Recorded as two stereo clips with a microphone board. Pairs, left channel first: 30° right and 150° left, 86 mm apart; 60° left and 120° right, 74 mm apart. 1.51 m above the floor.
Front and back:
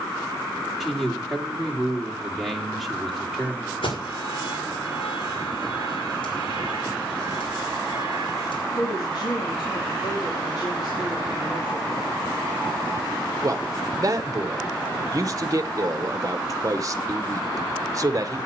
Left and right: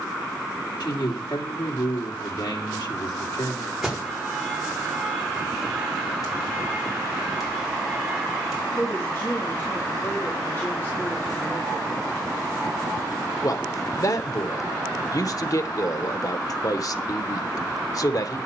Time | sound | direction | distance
0.8 | a man speaking | 60° left | 3 m
3.8 | an alarm | 30° right | 5.5 m
8.7 | a woman speaking | straight ahead | 3 m
13.4 | a man speaking | 100° left | 1.2 m